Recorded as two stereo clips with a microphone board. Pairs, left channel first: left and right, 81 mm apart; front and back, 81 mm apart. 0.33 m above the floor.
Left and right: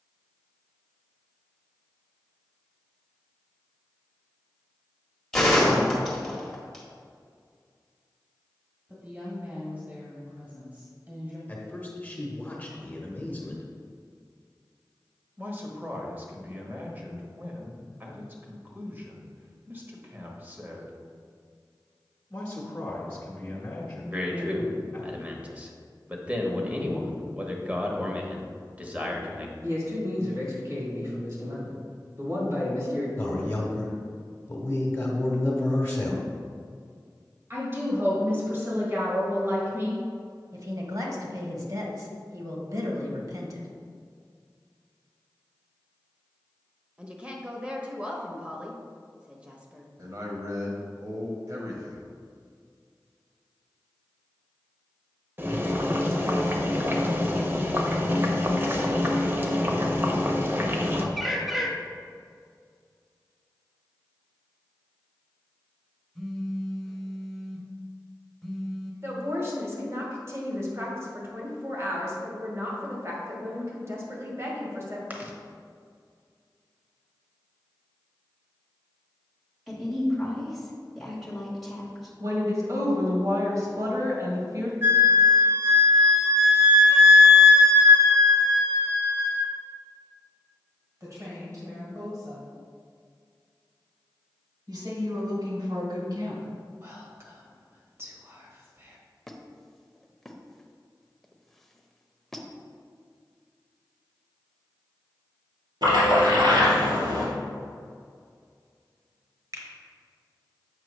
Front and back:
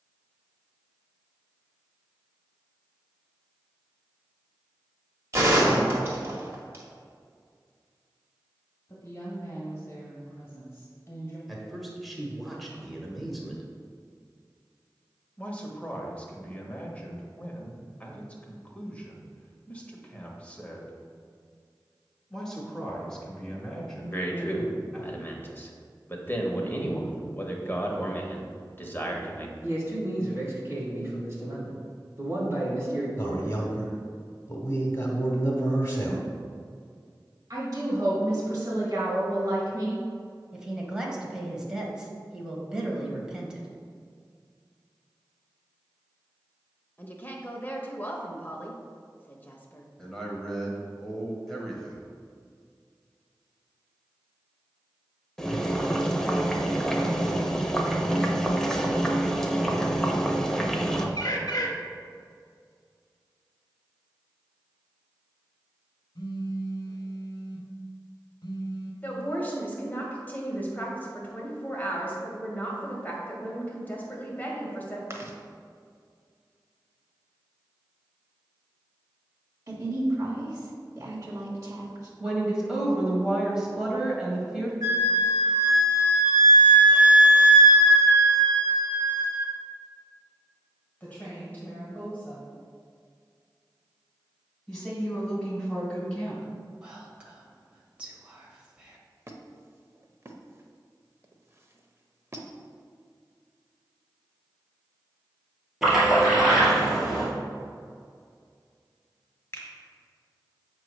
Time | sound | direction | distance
5.3 | a gunshot | 170° left | 1.7 m
8.9 | a woman speaking | 40° right | 1.7 m
11.5 | a man speaking | 90° left | 1.2 m
15.4 | a man speaking | 55° right | 1.1 m
22.3 | a man speaking | 65° left | 1.2 m
24.1 | a man speaking | 35° right | 0.9 m
29.6 | a man speaking | 130° right | 2.5 m
33.2 | a man speaking | 25° left | 1.3 m
37.5 | a woman speaking | 140° right | 2.5 m
40.5 | a woman speaking | 105° right | 1.4 m
47.0 | a woman speaking | 35° right | 0.9 m
50.0 | a man speaking | 85° right | 1.2 m
55.4 | boiling | 75° right | 0.7 m
61.2 | a bird | 5° right | 0.9 m
66.2 | a phone buzzing | 5° left | 1.0 m
69.0 | a woman speaking | 60° right | 1.7 m
75.1 | chewing | 145° right | 0.8 m
79.7 | a woman speaking | straight behind | 1.6 m
82.2 | a woman speaking | 105° right | 1.9 m
84.8 | a flute | 145° right | 2 m
91.0 | a woman speaking | 65° right | 2 m
94.7 | a woman speaking | 80° right | 2.5 m
96.8 | whispering | 115° right | 1.5 m
99.3 | a squeak | 175° left | 0.6 m
105.8 | a splash | 95° right | 2.5 m
109.5 | a finger snap | 55° right | 1.5 m